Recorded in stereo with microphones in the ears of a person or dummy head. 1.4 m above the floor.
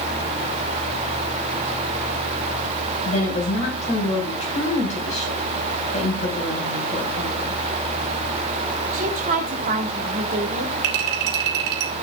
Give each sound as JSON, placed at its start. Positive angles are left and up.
{"t": 3.0, "sound": "a woman speaking", "side_deg": 50, "distance_m": 5.0}
{"t": 8.9, "sound": "a woman speaking", "side_deg": -55, "distance_m": 1.9}
{"t": 10.8, "sound": "a clink", "side_deg": -50, "distance_m": 1.8}